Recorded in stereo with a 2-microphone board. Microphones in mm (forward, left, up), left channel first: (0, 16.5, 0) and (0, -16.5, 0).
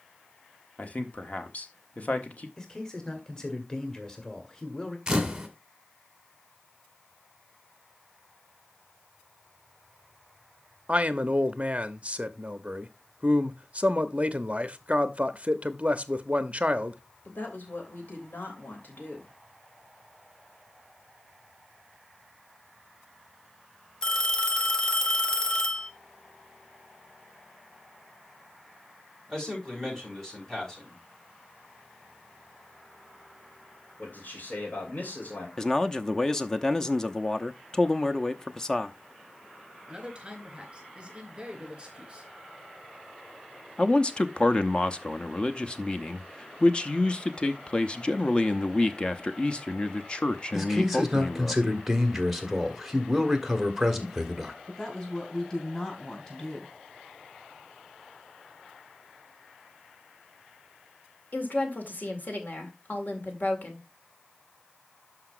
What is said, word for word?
I think perhaps, if I could keep... His case is not considered dangerous at all. He will... Re I am an old man, said Melbury, whom, somewhat late in life, God thought fit to bless with one child. But that was what we did not want to do. I simply mentioned this in passing. What did she say about Missus Lamb? His knowledge of the ways of the denizens of the water told him where to wait for Passat. Another time, perhaps, is a very good excuse. I once took part in Moscow in a religious meeting, which used to take place generally in the week after Easter near the church. His case is not considered dangerous at all. He will recover presently, the doctor. But that was what we did not want to do. It was dreadful to see him sitting there, all limp and broken.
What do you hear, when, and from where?
0.8 s a man speaking: 45° left (ahead or behind), 1.3 m
2.6 s a man speaking: 15° left (ahead or behind), 1.6 m
5.1 s a camera shutter: 15° right (ahead or behind), 1.7 m
10.9 s a man speaking: 35° right (ahead or behind), 0.6 m
17.2 s a woman speaking: 65° left (ahead or behind), 3 m
24.0 s a phone ringing: 20° left (ahead or behind), 1.5 m
29.3 s a man speaking: 15° left (ahead or behind), 5.5 m
34.0 s a man speaking: 55° left (ahead or behind), 3.5 m
35.6 s a man speaking: 15° left (ahead or behind), 0.6 m
39.9 s a man speaking: 20° right (ahead or behind), 4 m
43.8 s a man speaking: 30° left (ahead or behind), 0.8 m
50.5 s a man speaking: centre (ahead or behind), 1.9 m
54.7 s a woman speaking: 25° left (ahead or behind), 5 m
61.3 s a woman speaking: 55° left (ahead or behind), 2.5 m